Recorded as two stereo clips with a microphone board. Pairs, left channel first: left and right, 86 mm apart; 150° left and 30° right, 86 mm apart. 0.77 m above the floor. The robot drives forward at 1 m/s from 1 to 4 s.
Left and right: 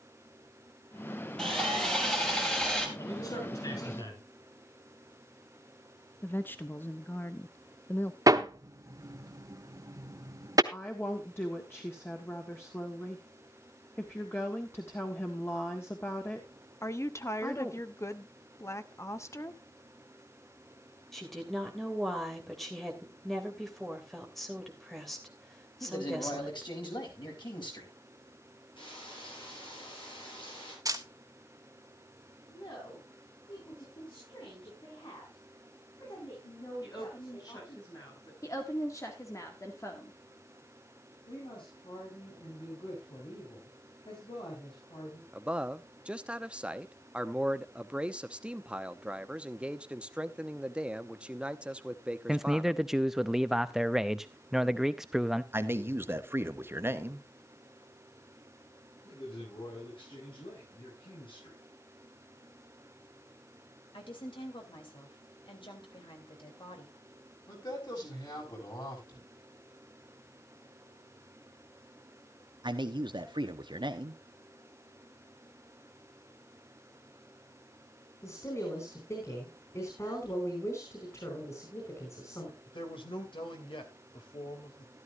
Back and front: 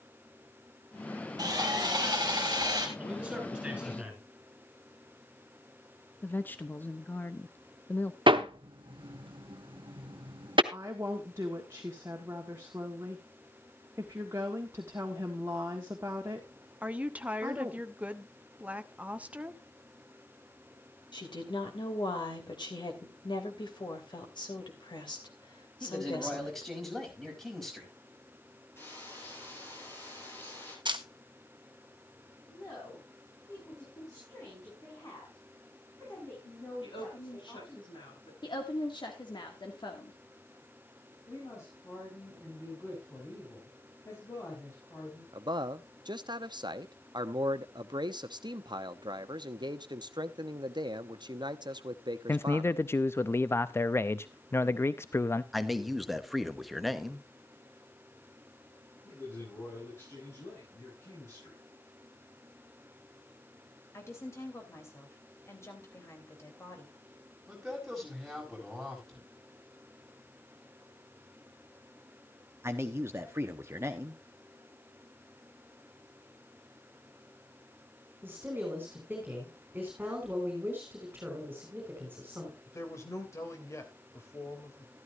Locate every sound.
1.4 s sawing: 10° left, 4 m
3.0 s a man speaking: 45° left, 9 m; by 4.2 s 55° left, 8 m
6.2 s a woman speaking: 120° left, 0.7 m
8.3 s hammering: 45° right, 1.0 m
10.7 s a woman speaking: 30° left, 1.6 m
16.8 s a woman speaking: 40° left, 0.9 m
21.1 s a woman speaking: 175° left, 3 m
25.8 s a man speaking: 65° left, 5 m
28.8 s frying: 90° left, 7.5 m
30.9 s a camera shutter: 50° right, 1.1 m
32.5 s a woman speaking: 95° left, 6 m
36.8 s a woman speaking: 130° left, 10 m
38.4 s a woman speaking: 135° left, 2 m
41.3 s a man speaking: 95° left, 5.5 m
45.3 s a man speaking: 15° right, 0.8 m
52.3 s a man speaking: 170° right, 0.6 m
55.5 s a man speaking: 120° right, 1.0 m
59.0 s a man speaking: 95° left, 9 m
63.9 s a woman speaking: 95° left, 3.5 m
67.5 s a man speaking: 60° left, 7 m
72.6 s a man speaking: 85° right, 0.9 m
78.2 s a man speaking: 40° left, 4.5 m
82.7 s a man speaking: 95° left, 3 m